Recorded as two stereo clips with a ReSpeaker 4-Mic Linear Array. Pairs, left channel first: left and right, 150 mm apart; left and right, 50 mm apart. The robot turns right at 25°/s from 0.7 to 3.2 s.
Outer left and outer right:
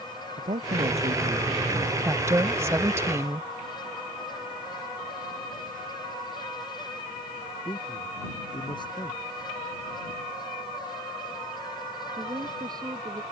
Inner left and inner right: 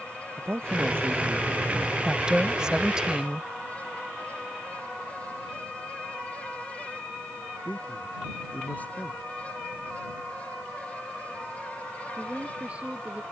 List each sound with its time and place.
0.4 s a man speaking: 55° right; by 1.9 s 25° right
2.0 s a woman speaking: 20° right (ahead or behind); by 3.5 s 15° right (ahead or behind)
7.7 s a man speaking: 30° left (ahead or behind)
12.2 s a woman speaking: 30° right (ahead or behind)